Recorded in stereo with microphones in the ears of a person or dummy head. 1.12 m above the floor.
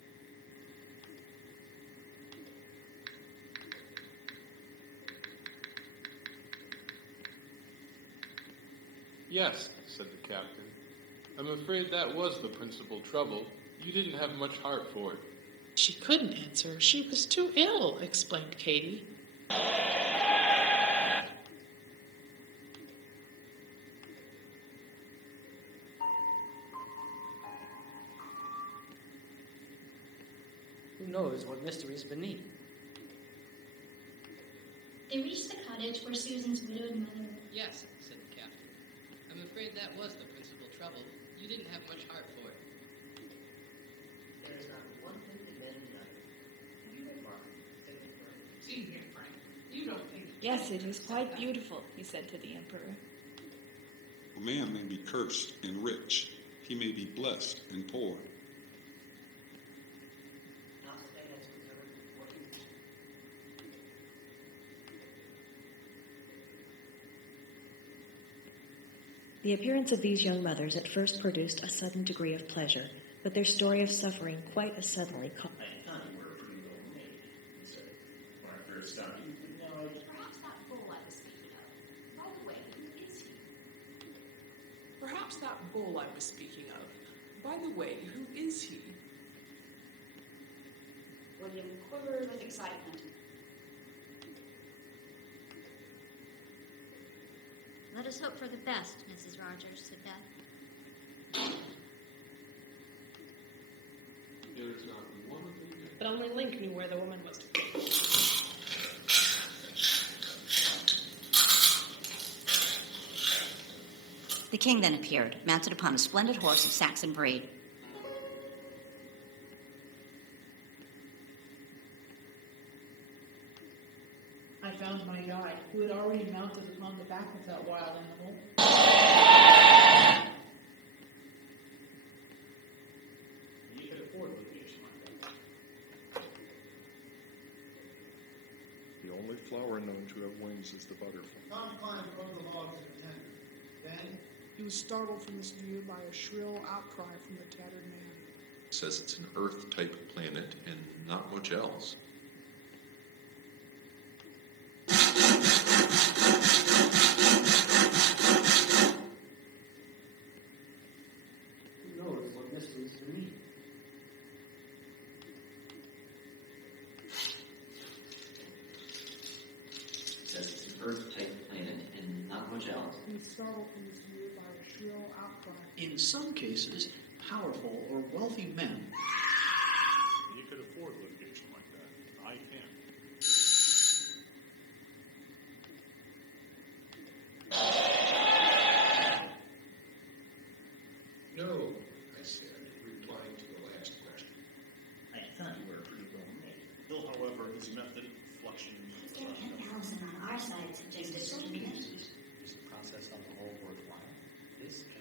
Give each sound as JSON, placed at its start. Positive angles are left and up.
{"t": 3.1, "sound": "typing on a keyboard", "side_deg": -80, "distance_m": 0.8}
{"t": 9.3, "sound": "a man speaking", "side_deg": -20, "distance_m": 0.8}
{"t": 15.8, "sound": "a woman speaking", "side_deg": -30, "distance_m": 0.6}
{"t": 19.5, "sound": "a shout", "side_deg": 5, "distance_m": 1.0}
{"t": 26.0, "sound": "a piano", "side_deg": 45, "distance_m": 3.0}
{"t": 31.0, "sound": "a man speaking", "side_deg": -5, "distance_m": 1.0}
{"t": 35.1, "sound": "a woman speaking", "side_deg": 5, "distance_m": 5.0}
{"t": 37.5, "sound": "a man speaking", "side_deg": -55, "distance_m": 1.4}
{"t": 44.3, "sound": "a man speaking", "side_deg": 15, "distance_m": 4.0}
{"t": 48.6, "sound": "a woman speaking", "side_deg": 10, "distance_m": 6.0}
{"t": 50.4, "sound": "a woman speaking", "side_deg": -25, "distance_m": 0.6}
{"t": 54.4, "sound": "a man speaking", "side_deg": 30, "distance_m": 0.5}
{"t": 60.8, "sound": "a man speaking", "side_deg": -10, "distance_m": 5.5}
{"t": 62.5, "sound": "a cupboard door", "side_deg": 15, "distance_m": 6.5}
{"t": 69.4, "sound": "a woman speaking", "side_deg": 35, "distance_m": 0.5}
{"t": 75.6, "sound": "a man speaking", "side_deg": 40, "distance_m": 3.0}
{"t": 80.1, "sound": "a woman speaking", "side_deg": 70, "distance_m": 1.9}
{"t": 85.0, "sound": "a woman speaking", "side_deg": -50, "distance_m": 1.0}
{"t": 91.4, "sound": "a woman speaking", "side_deg": 5, "distance_m": 4.5}
{"t": 97.9, "sound": "a woman speaking", "side_deg": 60, "distance_m": 0.7}
{"t": 101.3, "sound": "a gunshot", "side_deg": 30, "distance_m": 3.5}
{"t": 104.4, "sound": "a man speaking", "side_deg": 35, "distance_m": 1.6}
{"t": 106.0, "sound": "a woman speaking", "side_deg": -35, "distance_m": 1.1}
{"t": 107.5, "sound": "chewing", "side_deg": 0, "distance_m": 3.5}
{"t": 114.5, "sound": "a woman speaking", "side_deg": -80, "distance_m": 0.6}
{"t": 116.4, "sound": "dishes clattering", "side_deg": -10, "distance_m": 1.8}
{"t": 117.8, "sound": "a piano", "side_deg": 25, "distance_m": 1.3}
{"t": 124.6, "sound": "a woman speaking", "side_deg": -50, "distance_m": 1.4}
{"t": 128.6, "sound": "a shout", "side_deg": -25, "distance_m": 1.3}
{"t": 133.7, "sound": "a man speaking", "side_deg": 50, "distance_m": 1.6}
{"t": 135.2, "sound": "a microwave", "side_deg": -15, "distance_m": 0.9}
{"t": 139.0, "sound": "a man speaking", "side_deg": 50, "distance_m": 0.5}
{"t": 141.5, "sound": "a man speaking", "side_deg": -15, "distance_m": 3.0}
{"t": 144.6, "sound": "a man speaking", "side_deg": -30, "distance_m": 0.5}
{"t": 148.7, "sound": "a man speaking", "side_deg": -55, "distance_m": 0.9}
{"t": 154.9, "sound": "sawing", "side_deg": -55, "distance_m": 0.6}
{"t": 161.8, "sound": "a man speaking", "side_deg": 20, "distance_m": 2.5}
{"t": 167.1, "sound": "a zipper", "side_deg": 50, "distance_m": 3.0}
{"t": 170.2, "sound": "a man speaking", "side_deg": 10, "distance_m": 6.0}
{"t": 173.1, "sound": "a man speaking", "side_deg": 35, "distance_m": 0.9}
{"t": 175.8, "sound": "a man speaking", "side_deg": -55, "distance_m": 1.5}
{"t": 178.9, "sound": "a scream", "side_deg": 45, "distance_m": 1.7}
{"t": 180.3, "sound": "a man speaking", "side_deg": -15, "distance_m": 1.2}
{"t": 183.2, "sound": "a doorbell", "side_deg": 40, "distance_m": 0.5}
{"t": 187.5, "sound": "a shout", "side_deg": 10, "distance_m": 5.0}
{"t": 191.3, "sound": "a man speaking", "side_deg": -50, "distance_m": 2.0}
{"t": 195.1, "sound": "a man speaking", "side_deg": 45, "distance_m": 1.4}
{"t": 196.9, "sound": "a man speaking", "side_deg": -60, "distance_m": 1.5}
{"t": 198.9, "sound": "a woman speaking", "side_deg": -15, "distance_m": 4.5}
{"t": 200.9, "sound": "a man speaking", "side_deg": 35, "distance_m": 1.8}
{"t": 202.4, "sound": "a man speaking", "side_deg": -15, "distance_m": 2.5}